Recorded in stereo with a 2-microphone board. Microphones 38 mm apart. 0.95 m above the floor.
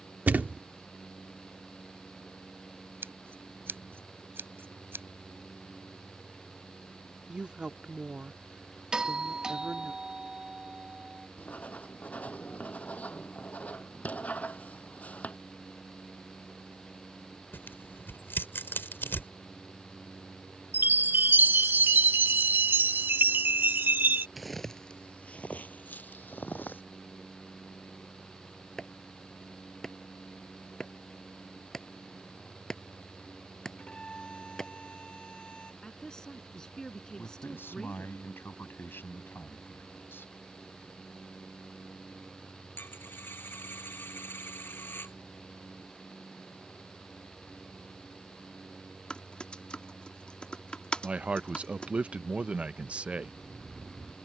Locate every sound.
0.3 s a thud: 50° right (ahead or behind)
3.0 s scissors: 85° right
7.3 s a woman speaking: 25° right (ahead or behind)
8.9 s a doorbell: 20° right (ahead or behind)
11.4 s writing: 45° left (ahead or behind)
17.5 s tearing paper: 75° left (ahead or behind)
20.7 s a chime: 70° right (ahead or behind)
24.4 s footsteps: 5° right (ahead or behind); by 26.8 s 55° left (ahead or behind)
28.8 s chopping: 15° left (ahead or behind)
33.8 s a violin: 30° left (ahead or behind)
35.8 s a woman speaking: 20° left (ahead or behind)
37.2 s a man speaking: 75° left (ahead or behind)
42.8 s a dropped coin: 70° left (ahead or behind)
49.1 s typing on a keyboard: 25° left (ahead or behind)
51.0 s a man speaking: 35° right (ahead or behind)
53.2 s a sliding door: 5° left (ahead or behind)